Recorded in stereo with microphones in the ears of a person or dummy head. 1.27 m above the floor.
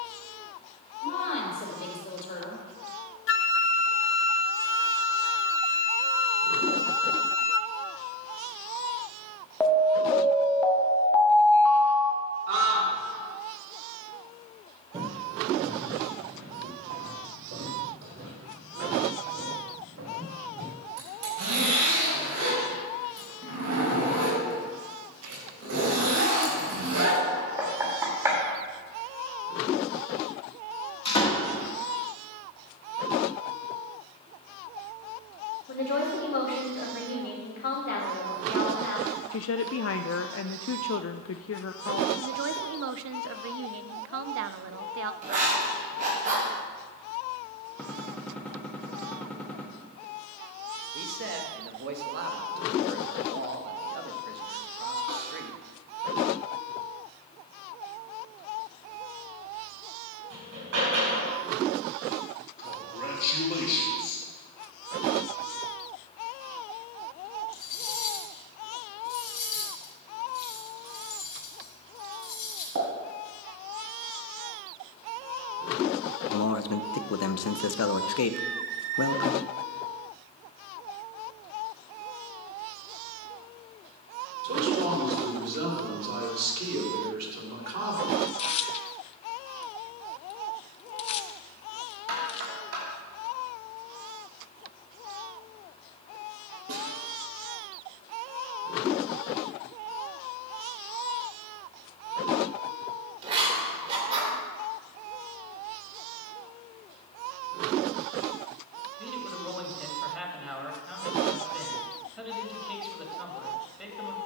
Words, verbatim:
Come on, said the biggest little turtle. When the joyful emotions of reunion calmed down a little, she also asked. She shut it behind her, and the two children could hear her call. When the joyful emotions of reunion calmed down a little, they all... He said, in a voice loud, to the first wall and the other prisoners across the street. Congratulations. The law has been thick with them since this fellow escaped. Welcome. So strong is the resemblance I have ski bears to macabre.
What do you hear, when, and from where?
1.0 s a woman speaking: 55° left (ahead or behind), 3.5 m
3.3 s a flute: 60° left (ahead or behind), 0.5 m
9.6 s an alarm: 10° left (ahead or behind), 1.1 m
12.5 s a scream: 70° right (ahead or behind), 3.5 m
14.9 s footsteps: 25° right (ahead or behind), 1.9 m; by 20.8 s 70° right (ahead or behind), 5.5 m
21.0 s a zipper: 75° right (ahead or behind), 4 m
27.4 s knocking: 20° right (ahead or behind), 2 m
31.1 s a door slam: 25° left (ahead or behind), 1.8 m
35.7 s a woman speaking: 45° left (ahead or behind), 2.5 m
39.3 s a woman speaking: 70° left (ahead or behind), 0.5 m
42.2 s a woman speaking: 65° right (ahead or behind), 0.5 m
45.2 s writing: 40° right (ahead or behind), 1.5 m
47.8 s a gunshot: 15° left (ahead or behind), 1.6 m
50.9 s a man speaking: 55° right (ahead or behind), 1.4 m
55.1 s a snare drum: 65° right (ahead or behind), 3 m
60.3 s hammering: 65° right (ahead or behind), 5 m
62.6 s a man speaking: 55° left (ahead or behind), 2.5 m
67.5 s cutlery clinking: 55° left (ahead or behind), 2.5 m
72.8 s a pop: 55° right (ahead or behind), 2.5 m
76.3 s a man speaking: 80° left, 0.6 m
78.3 s a squeak: 45° right (ahead or behind), 0.6 m
84.4 s a man speaking: 50° right (ahead or behind), 3 m
88.3 s tearing paper: 45° left (ahead or behind), 0.5 m
92.1 s knocking: 75° right (ahead or behind), 5 m
96.7 s a snare drum: 75° right (ahead or behind), 5 m
103.2 s writing: 30° right (ahead or behind), 2.5 m
109.0 s a man speaking: centre (ahead or behind), 2.5 m